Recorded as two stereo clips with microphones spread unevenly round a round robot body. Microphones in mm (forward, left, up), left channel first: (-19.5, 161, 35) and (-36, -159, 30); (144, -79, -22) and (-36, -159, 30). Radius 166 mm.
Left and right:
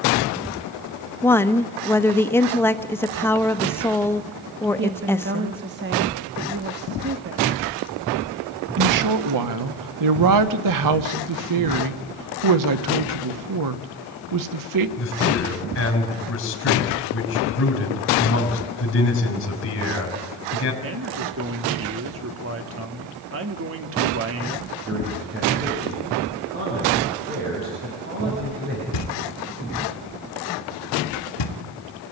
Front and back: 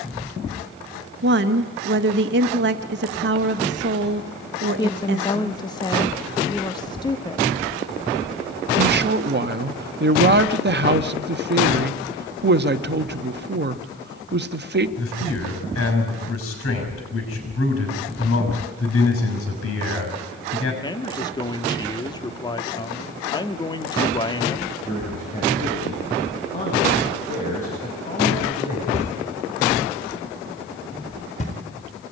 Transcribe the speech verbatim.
One, whether the intellect is a power of the soul or its essence. Going to say that you are stupid. In a short while, they arrived at the house of the fairy, who, as I told you before, was the fate. The fear and restraint which brooded amongst the denizens of the air. Yet, and it is going to use, replied Tom. I'm going to land during the captivity.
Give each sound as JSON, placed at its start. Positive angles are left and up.
{"t": 1.2, "sound": "a woman speaking", "azimuth_deg": 170, "distance_m": 1.2}
{"t": 4.8, "sound": "a woman speaking", "azimuth_deg": -35, "distance_m": 1.2}
{"t": 8.8, "sound": "a woman speaking", "azimuth_deg": -115, "distance_m": 1.5}
{"t": 15.0, "sound": "a man speaking", "azimuth_deg": 30, "distance_m": 6.0}
{"t": 20.8, "sound": "a man speaking", "azimuth_deg": -40, "distance_m": 1.9}
{"t": 24.9, "sound": "a man speaking", "azimuth_deg": -30, "distance_m": 7.0}
{"t": 28.9, "sound": "knocking", "azimuth_deg": 95, "distance_m": 1.9}